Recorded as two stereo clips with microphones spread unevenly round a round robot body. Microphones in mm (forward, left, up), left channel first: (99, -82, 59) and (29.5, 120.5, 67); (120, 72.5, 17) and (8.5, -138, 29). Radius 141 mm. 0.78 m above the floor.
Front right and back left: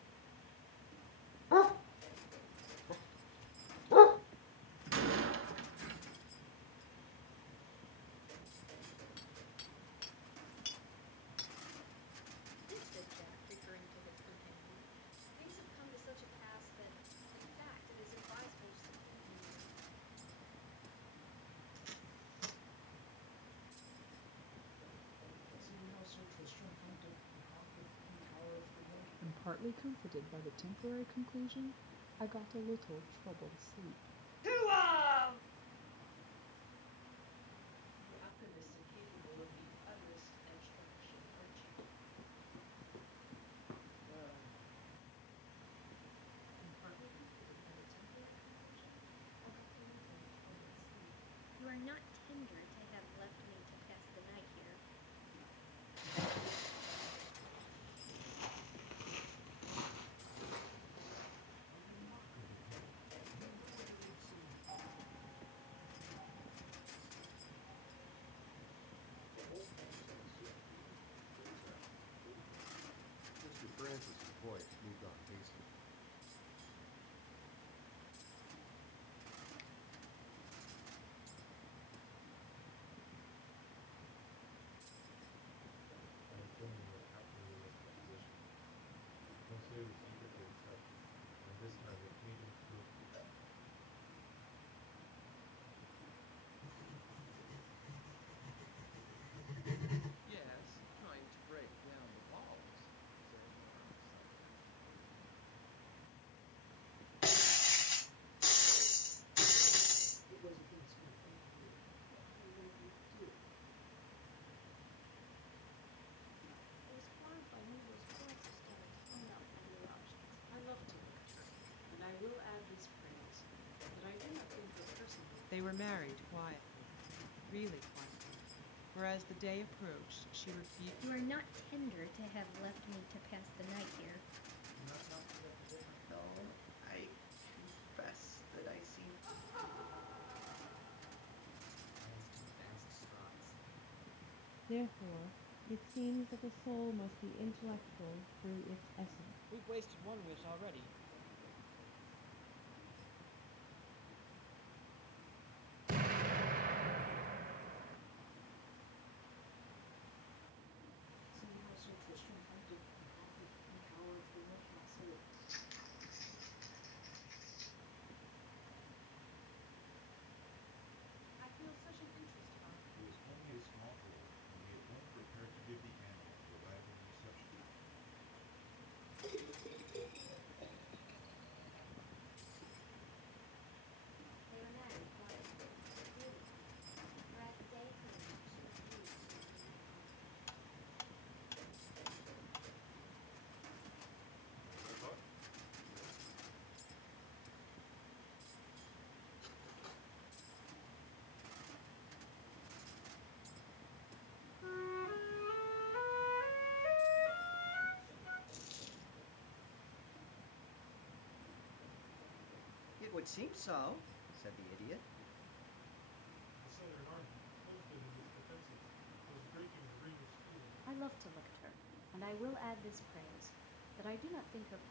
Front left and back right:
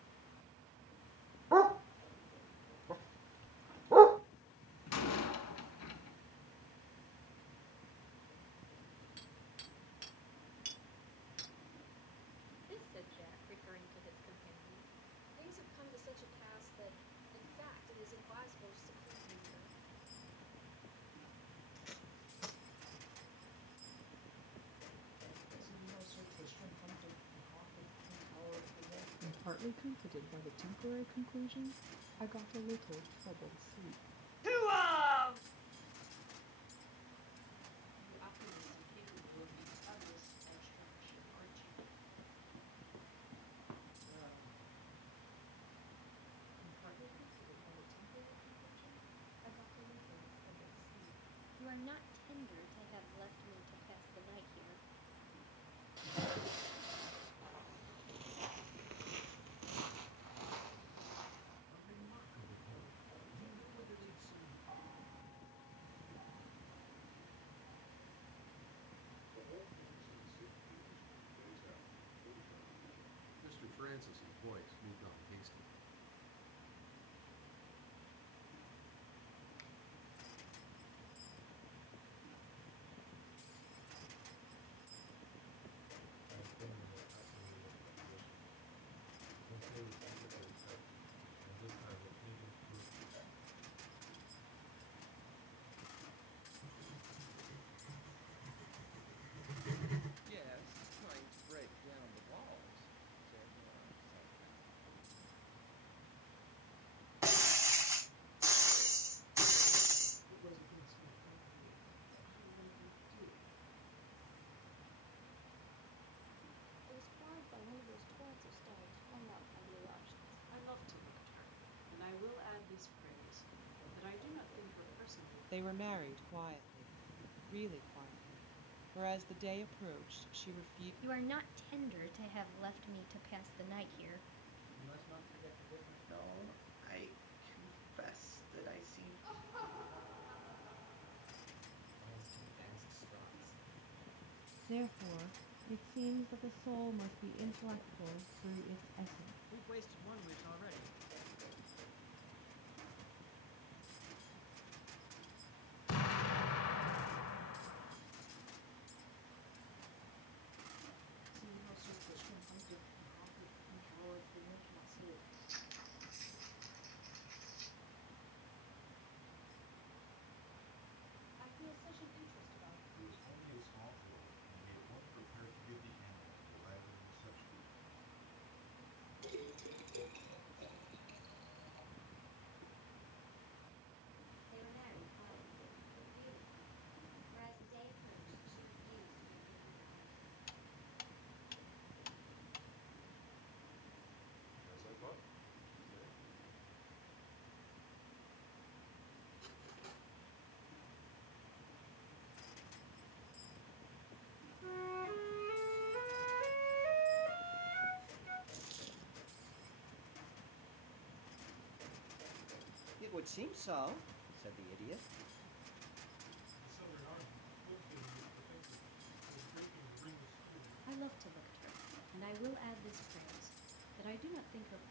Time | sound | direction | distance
1.5 | a dog barking | 45° right | 0.6 m
4.9 | a door slam | 85° left | 0.8 m
9.2 | hammering | 60° right | 6 m
12.7 | a woman speaking | 35° right | 3 m
15.4 | a woman speaking | 45° right | 3.5 m
21.8 | tape being pulled | 155° left | 1.3 m
25.6 | a woman speaking | 45° right | 4 m
29.2 | a woman speaking | 175° left | 0.9 m
34.4 | a shout | 25° right | 3 m
38.0 | a woman speaking | 130° right | 4.5 m
41.8 | running footsteps | 95° right | 3.5 m
44.1 | laughter | 135° right | 1.7 m
46.6 | a woman speaking | 70° right | 4.5 m
51.6 | a woman speaking | 45° right | 1.8 m
56.0 | a splash | 45° right | 4.5 m
57.4 | footsteps | 35° right | 1.7 m
61.7 | a man speaking | 80° right | 6.5 m
64.7 | a bell | 125° right | 7 m
69.3 | a man speaking | 70° right | 8.5 m
73.4 | a man speaking | 145° right | 1.8 m
79.6 | a finger snap | 15° right | 1.2 m
86.3 | a man speaking | 120° right | 6.5 m
93.1 | a cowbell | 80° right | 8 m
96.6 | writing | 85° right | 7.5 m
100.3 | a woman speaking | 70° right | 1.0 m
107.2 | breaking glass | 40° right | 3 m
110.3 | a man speaking | 100° right | 6 m
116.9 | a woman speaking | 50° right | 1.9 m
120.5 | a woman speaking | 110° right | 2.5 m
125.5 | a woman speaking | 55° right | 0.9 m
131.0 | a woman speaking | 125° right | 1.2 m
134.8 | a man speaking | 70° right | 4.5 m
136.1 | a man speaking | 85° right | 2.5 m
139.2 | laughter | 45° right | 4 m
142.0 | a man speaking | 60° right | 3.5 m
144.7 | a woman speaking | 130° right | 0.8 m
149.5 | a man speaking | 45° left | 0.9 m
155.9 | an explosion | 65° left | 0.7 m
161.3 | a woman speaking | 105° right | 7 m
165.3 | scissors | 115° right | 2.5 m
171.4 | a woman speaking | 50° right | 4 m
172.9 | a man speaking | 125° right | 7.5 m
179.2 | a splash | 155° right | 2 m
184.5 | a woman speaking | 120° right | 3 m
190.5 | cutlery clinking | 5° left | 0.6 m
194.7 | a man speaking | 10° right | 3.5 m
199.4 | cutlery clinking | 70° right | 8.5 m
204.6 | a flute | 65° right | 2.5 m
208.5 | a dropped coin | 80° right | 0.9 m
213.0 | a man speaking | 55° right | 1.3 m
216.6 | a man speaking | 105° right | 6 m
220.9 | a woman speaking | 170° right | 1.2 m